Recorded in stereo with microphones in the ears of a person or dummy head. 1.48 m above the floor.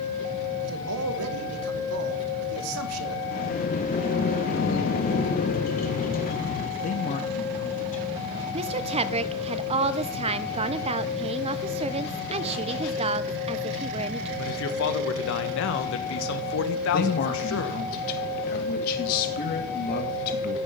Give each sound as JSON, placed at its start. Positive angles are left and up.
{"t": 0.6, "sound": "a man speaking", "side_deg": -80, "distance_m": 1.5}
{"t": 3.3, "sound": "a sliding door", "side_deg": 45, "distance_m": 1.4}
{"t": 6.8, "sound": "a man speaking", "side_deg": 40, "distance_m": 0.9}
{"t": 8.5, "sound": "a woman speaking", "side_deg": -30, "distance_m": 0.7}
{"t": 14.4, "sound": "a man speaking", "side_deg": 65, "distance_m": 1.5}
{"t": 16.9, "sound": "a man speaking", "side_deg": 55, "distance_m": 2.0}